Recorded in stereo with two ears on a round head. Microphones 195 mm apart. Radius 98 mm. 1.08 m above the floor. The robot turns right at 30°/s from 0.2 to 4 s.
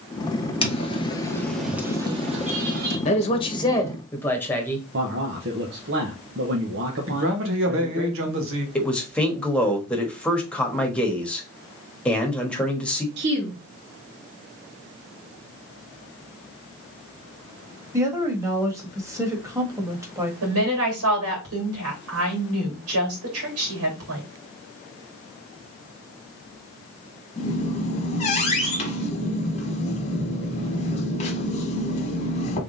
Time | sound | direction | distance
0.6 | footsteps | 25° left (ahead or behind) | 1.1 m
3.0 | a man speaking | 35° left (ahead or behind) | 1.3 m
4.9 | a man speaking | 55° right (ahead or behind) | 0.9 m
7.1 | a man speaking | 65° right (ahead or behind) | 1.6 m
8.8 | a man speaking | 5° left (ahead or behind) | 1.3 m
13.2 | a woman speaking | 50° right (ahead or behind) | 2 m
17.9 | a woman speaking | 15° right (ahead or behind) | 1.4 m
20.4 | a woman speaking | 75° right (ahead or behind) | 2.5 m
27.4 | a squeak | 30° left (ahead or behind) | 1.1 m